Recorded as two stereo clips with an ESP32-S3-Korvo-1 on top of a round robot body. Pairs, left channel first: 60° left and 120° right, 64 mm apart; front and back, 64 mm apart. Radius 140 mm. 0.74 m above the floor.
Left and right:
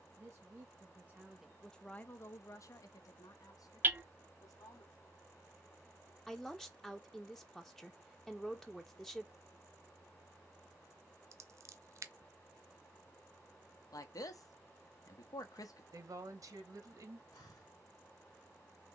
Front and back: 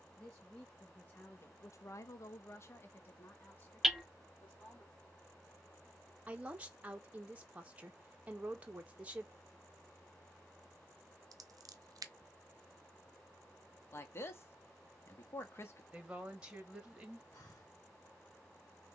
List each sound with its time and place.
0.2 s a woman speaking: 75° right, 1.3 m; by 4.8 s 70° left, 2 m
3.8 s hammering: 100° right, 0.8 m
6.3 s a woman speaking: 140° left, 0.9 m
11.3 s scissors: 160° right, 0.6 m
13.9 s a man speaking: 50° left, 1.0 m
15.9 s a woman speaking: 105° right, 1.7 m
17.3 s breathing: 45° left, 1.5 m